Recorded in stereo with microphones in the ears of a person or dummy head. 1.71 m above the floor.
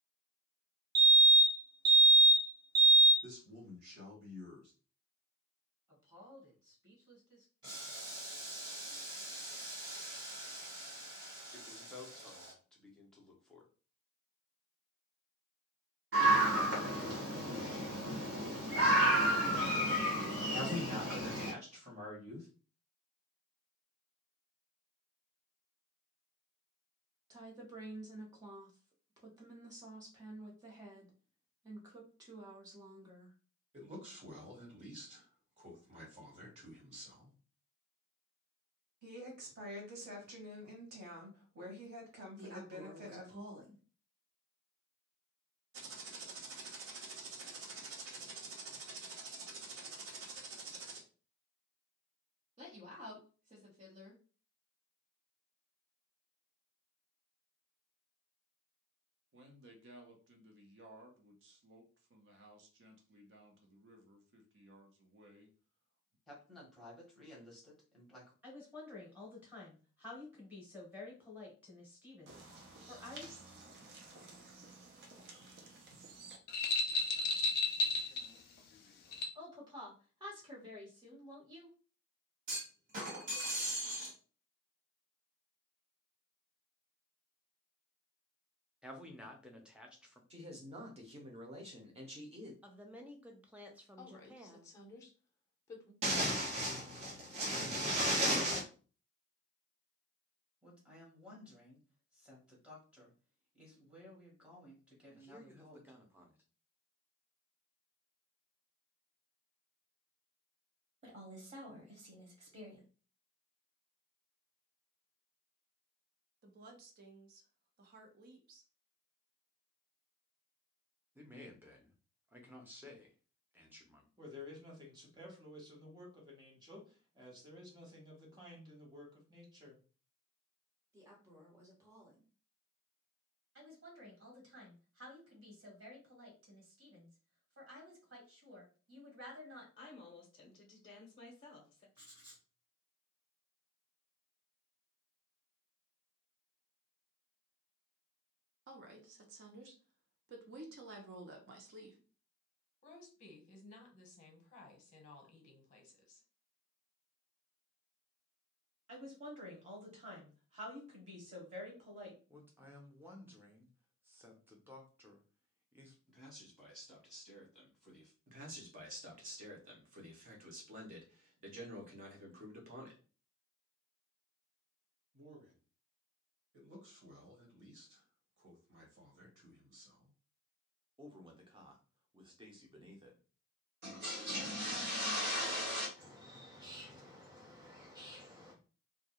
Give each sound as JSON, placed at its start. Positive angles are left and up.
{"t": 0.9, "sound": "a fire alarm", "side_deg": -60, "distance_m": 0.9}
{"t": 3.2, "sound": "a man speaking", "side_deg": -65, "distance_m": 1.5}
{"t": 5.9, "sound": "a man speaking", "side_deg": -25, "distance_m": 1.6}
{"t": 7.6, "sound": "boiling", "side_deg": -30, "distance_m": 1.5}
{"t": 11.5, "sound": "a man speaking", "side_deg": 0, "distance_m": 0.8}
{"t": 16.1, "sound": "a scream", "side_deg": -70, "distance_m": 1.5}
{"t": 20.5, "sound": "a man speaking", "side_deg": -45, "distance_m": 1.5}
{"t": 27.3, "sound": "a woman speaking", "side_deg": -25, "distance_m": 1.0}
{"t": 33.7, "sound": "a man speaking", "side_deg": -40, "distance_m": 1.4}
{"t": 39.0, "sound": "a woman speaking", "side_deg": -55, "distance_m": 1.0}
{"t": 42.4, "sound": "a woman speaking", "side_deg": -70, "distance_m": 1.1}
{"t": 45.7, "sound": "typing on a keyboard", "side_deg": -85, "distance_m": 0.9}
{"t": 52.6, "sound": "a woman speaking", "side_deg": -45, "distance_m": 1.0}
{"t": 59.3, "sound": "a man speaking", "side_deg": -75, "distance_m": 0.8}
{"t": 66.3, "sound": "a man speaking", "side_deg": 0, "distance_m": 1.1}
{"t": 68.4, "sound": "a woman speaking", "side_deg": -5, "distance_m": 0.9}
{"t": 72.3, "sound": "a bird", "side_deg": -75, "distance_m": 0.6}
{"t": 76.5, "sound": "a rattle", "side_deg": 60, "distance_m": 0.7}
{"t": 79.3, "sound": "a woman speaking", "side_deg": -30, "distance_m": 1.2}
{"t": 82.5, "sound": "a clunk", "side_deg": -50, "distance_m": 1.4}
{"t": 88.8, "sound": "a man speaking", "side_deg": -5, "distance_m": 0.5}
{"t": 90.3, "sound": "a man speaking", "side_deg": -30, "distance_m": 0.7}
{"t": 92.6, "sound": "a woman speaking", "side_deg": -15, "distance_m": 0.5}
{"t": 94.0, "sound": "a woman speaking", "side_deg": 15, "distance_m": 0.8}
{"t": 96.0, "sound": "tearing paper", "side_deg": -45, "distance_m": 1.0}
{"t": 100.6, "sound": "a man speaking", "side_deg": -10, "distance_m": 1.2}
{"t": 105.1, "sound": "a man speaking", "side_deg": -10, "distance_m": 0.5}
{"t": 111.0, "sound": "a woman speaking", "side_deg": -40, "distance_m": 0.8}
{"t": 116.4, "sound": "a woman speaking", "side_deg": -60, "distance_m": 0.7}
{"t": 121.2, "sound": "a man speaking", "side_deg": -5, "distance_m": 0.5}
{"t": 124.2, "sound": "a man speaking", "side_deg": -30, "distance_m": 1.0}
{"t": 130.9, "sound": "a woman speaking", "side_deg": -20, "distance_m": 1.2}
{"t": 133.6, "sound": "a woman speaking", "side_deg": -85, "distance_m": 1.5}
{"t": 139.8, "sound": "a woman speaking", "side_deg": 30, "distance_m": 0.9}
{"t": 141.9, "sound": "writing", "side_deg": -25, "distance_m": 1.6}
{"t": 148.7, "sound": "a woman speaking", "side_deg": -70, "distance_m": 0.7}
{"t": 152.8, "sound": "a woman speaking", "side_deg": 45, "distance_m": 1.0}
{"t": 158.9, "sound": "a woman speaking", "side_deg": -35, "distance_m": 0.9}
{"t": 162.3, "sound": "a man speaking", "side_deg": -10, "distance_m": 0.6}
{"t": 166.1, "sound": "a man speaking", "side_deg": -10, "distance_m": 1.3}
{"t": 168.3, "sound": "a man speaking", "side_deg": -45, "distance_m": 0.7}
{"t": 175.1, "sound": "a man speaking", "side_deg": -45, "distance_m": 0.8}
{"t": 176.5, "sound": "a man speaking", "side_deg": -80, "distance_m": 1.4}
{"t": 181.0, "sound": "a man speaking", "side_deg": -25, "distance_m": 0.6}
{"t": 183.8, "sound": "a toilet flushing", "side_deg": -60, "distance_m": 1.4}
{"t": 186.0, "sound": "a bird", "side_deg": -25, "distance_m": 0.7}